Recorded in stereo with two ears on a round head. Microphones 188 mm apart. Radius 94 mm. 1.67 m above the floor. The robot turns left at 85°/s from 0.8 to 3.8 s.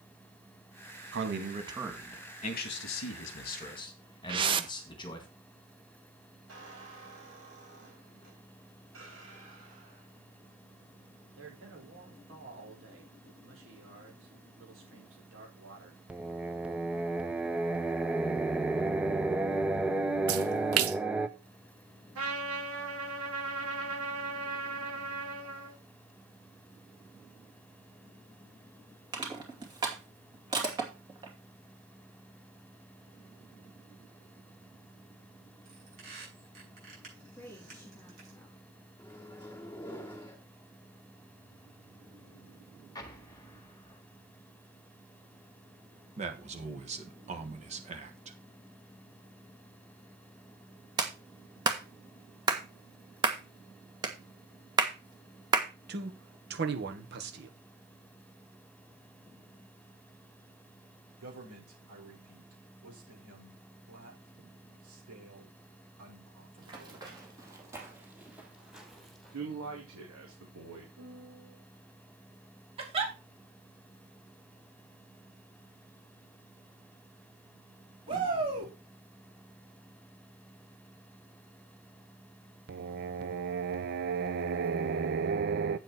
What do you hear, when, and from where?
1.1 s a man speaking: 110° right, 2.0 m; by 5.3 s 25° left, 2.0 m
4.3 s a whoosh: 25° right (ahead or behind), 0.7 m
6.5 s a squeak: 75° right (ahead or behind), 5 m
11.4 s a man speaking: 70° right (ahead or behind), 4.5 m
16.1 s singing: 5° right (ahead or behind), 0.6 m
20.3 s a splash: 85° right, 0.9 m
22.1 s a trumpet: 85° right, 3.5 m
29.1 s crushing: 20° right (ahead or behind), 2.5 m
35.6 s a squeak: 55° right (ahead or behind), 6.5 m
37.3 s a woman speaking: 15° left (ahead or behind), 3 m
39.0 s a microwave: 15° left (ahead or behind), 3 m
43.0 s an explosion: 20° left (ahead or behind), 1.6 m
46.2 s a man speaking: 35° right (ahead or behind), 1.4 m
51.0 s a clap: 20° right (ahead or behind), 1.6 m
55.9 s a man speaking: 55° right (ahead or behind), 1.6 m
61.2 s a man speaking: 85° right, 5.5 m
66.6 s running footsteps: 25° right (ahead or behind), 3 m; by 69.3 s 5° left (ahead or behind), 2.5 m
69.3 s a man speaking: 85° right, 3 m
71.0 s a piano: 90° right, 5 m
72.8 s a giggle: 30° right (ahead or behind), 2.5 m
78.1 s a shout: 25° right (ahead or behind), 4.5 m
82.7 s singing: 55° right (ahead or behind), 0.7 m